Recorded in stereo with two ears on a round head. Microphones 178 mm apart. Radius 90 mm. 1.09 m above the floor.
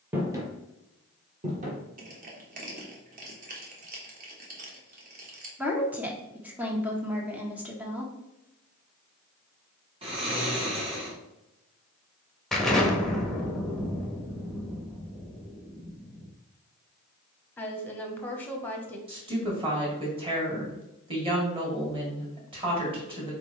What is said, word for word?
Burnt it!" exclaimed both Margaret and Mister Bell. As an impartial bystander, stupefied with terror, the young nobleman tottered to the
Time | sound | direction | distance
0.1 | footsteps | 10° right (ahead or behind) | 1.1 m
2.0 | crushing | 40° right (ahead or behind) | 1.2 m
5.6 | a woman speaking | 10° right (ahead or behind) | 1.2 m
10.0 | snoring | 30° right (ahead or behind) | 1.5 m
12.5 | an explosion | centre (ahead or behind) | 0.6 m
17.6 | a woman speaking | 10° left (ahead or behind) | 0.8 m
19.1 | a woman speaking | 25° right (ahead or behind) | 1.8 m